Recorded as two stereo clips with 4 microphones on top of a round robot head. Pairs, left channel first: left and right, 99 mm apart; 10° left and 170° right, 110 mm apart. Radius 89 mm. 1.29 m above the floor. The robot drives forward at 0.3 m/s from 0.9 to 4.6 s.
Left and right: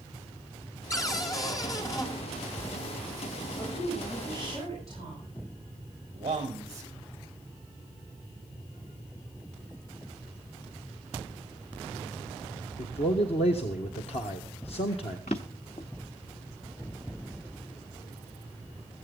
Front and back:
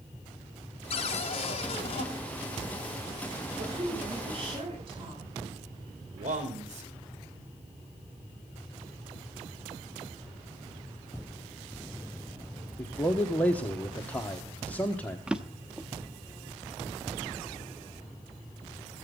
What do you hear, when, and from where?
0.9 s a cupboard door: 35° left, 2.5 m; by 2.1 s 40° left, 2 m
3.6 s a woman speaking: 150° left, 9 m; by 5.3 s 155° left, 9 m
6.1 s a man speaking: 150° right, 3.5 m
12.8 s a man speaking: 85° left, 1.5 m
15.3 s a drawer: 110° left, 0.9 m